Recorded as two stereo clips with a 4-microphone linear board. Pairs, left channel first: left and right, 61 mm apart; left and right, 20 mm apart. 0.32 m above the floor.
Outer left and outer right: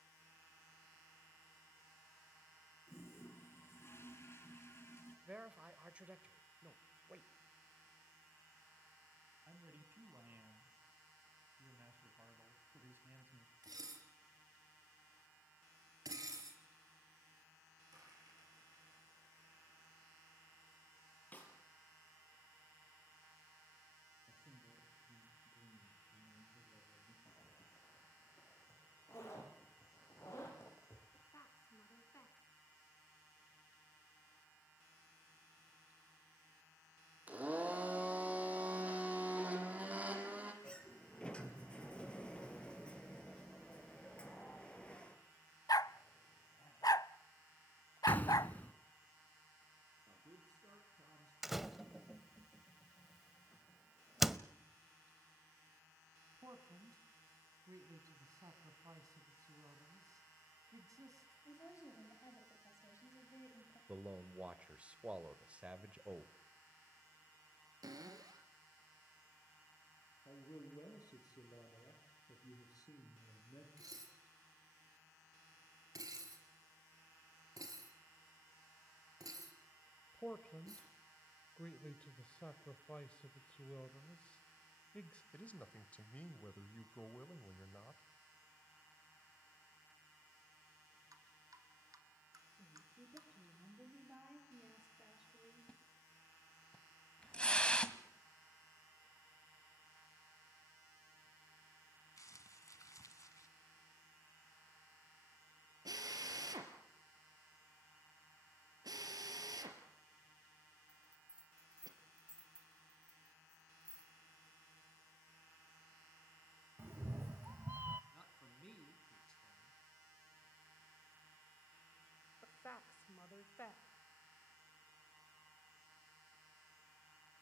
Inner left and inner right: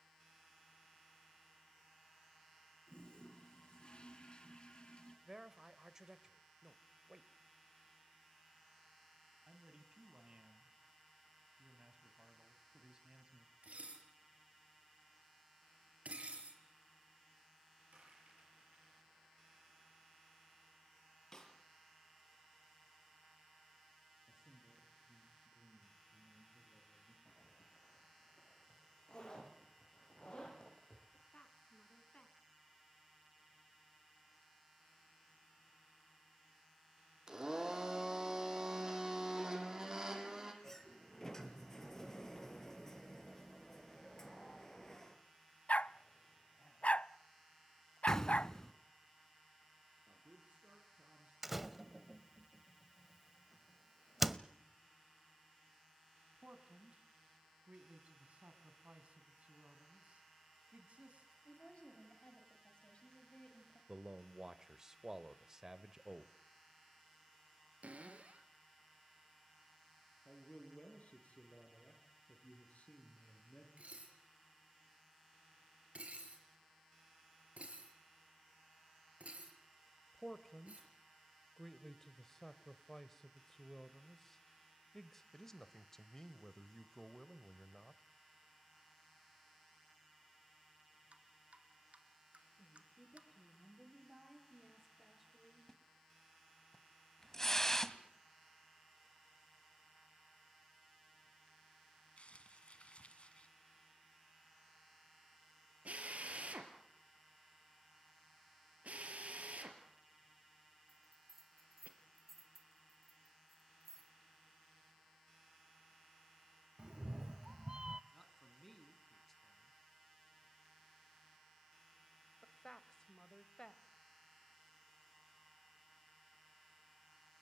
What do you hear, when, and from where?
2.9 s a toilet flushing: 40° left (ahead or behind), 3 m
5.2 s a man speaking: 20° right (ahead or behind), 1.1 m
9.5 s a man speaking: 35° right (ahead or behind), 2 m
13.6 s dishes clattering: 70° right (ahead or behind), 4.5 m
17.9 s a rattle: 80° right, 8.5 m
21.3 s a snare drum: 25° left (ahead or behind), 6 m
24.3 s a man speaking: 20° right (ahead or behind), 5.5 m
27.2 s a zipper: 40° left (ahead or behind), 9.5 m
31.1 s a woman speaking: 55° left (ahead or behind), 3.5 m
37.3 s a blender: 25° right (ahead or behind), 3.5 m
40.6 s a sliding door: 15° left (ahead or behind), 3 m
45.7 s a dog barking: 75° left (ahead or behind), 0.6 m
48.1 s an explosion: 25° left (ahead or behind), 1.6 m
50.1 s a man speaking: 80° right, 4 m
51.4 s a door slam: 5° right (ahead or behind), 0.9 m
56.4 s a man speaking: 65° right (ahead or behind), 3.5 m
61.5 s a woman speaking: 55° left (ahead or behind), 5.5 m
63.9 s a man speaking: 20° right (ahead or behind), 1.0 m
67.8 s a cupboard door: 75° right (ahead or behind), 2 m
70.2 s a man speaking: 75° left (ahead or behind), 5.5 m
73.8 s dishes clattering: 75° right (ahead or behind), 4 m
80.1 s a man speaking: 15° left (ahead or behind), 1.1 m
85.3 s a man speaking: 20° left (ahead or behind), 1.1 m
91.1 s dripping: 65° right (ahead or behind), 2 m
92.6 s a woman speaking: 15° right (ahead or behind), 7.5 m
95.7 s a splash: 15° left (ahead or behind), 1.5 m
102.2 s crumpling: 60° left (ahead or behind), 1.7 m
105.8 s a drill: 85° right, 3 m
110.9 s a bell: 15° right (ahead or behind), 2 m
116.8 s a cat meowing: 35° right (ahead or behind), 0.5 m
118.1 s a man speaking: 10° left (ahead or behind), 2.5 m
122.4 s a woman speaking: 35° left (ahead or behind), 1.2 m